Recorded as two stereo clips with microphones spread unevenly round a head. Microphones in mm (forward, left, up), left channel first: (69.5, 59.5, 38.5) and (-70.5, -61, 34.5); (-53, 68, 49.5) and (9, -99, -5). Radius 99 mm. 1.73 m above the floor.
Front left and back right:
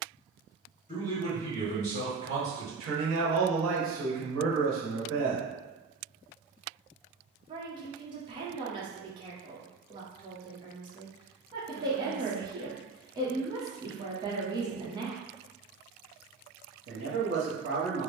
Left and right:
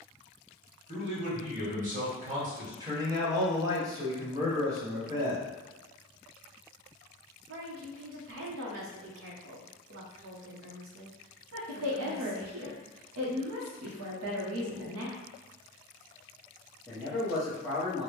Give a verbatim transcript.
Truly would he of himself constant, turning out all the lights so he can murder us in our bed. Frank, you can depend on us to be careful, Locke told him earnestly. But if they ever appear, it must be for a better reason than that. There never was a prouder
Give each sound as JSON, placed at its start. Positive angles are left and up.
{"t": 0.9, "sound": "a man speaking", "azimuth_deg": -10, "distance_m": 1.6}
{"t": 2.8, "sound": "a man speaking", "azimuth_deg": -145, "distance_m": 1.2}
{"t": 7.5, "sound": "a woman speaking", "azimuth_deg": -70, "distance_m": 0.8}
{"t": 11.7, "sound": "a woman speaking", "azimuth_deg": -70, "distance_m": 0.8}
{"t": 16.9, "sound": "a man speaking", "azimuth_deg": -160, "distance_m": 0.9}